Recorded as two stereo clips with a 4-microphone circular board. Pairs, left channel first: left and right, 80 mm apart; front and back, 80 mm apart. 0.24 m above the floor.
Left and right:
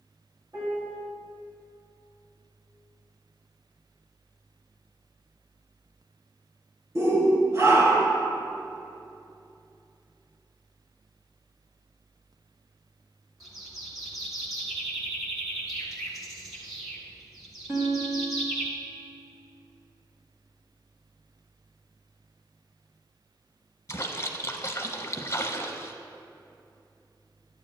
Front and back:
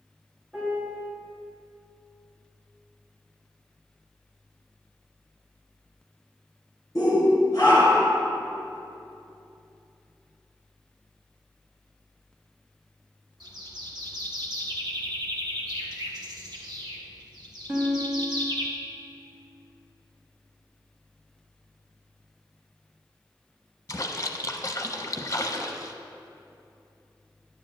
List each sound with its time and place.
0.5 s a piano: 95° right, 2.5 m
7.0 s a shout: 45° right, 2.5 m
13.4 s a bird: straight behind, 1.2 m
17.7 s a guitar: 125° right, 1.5 m
23.9 s a splash: 45° left, 0.6 m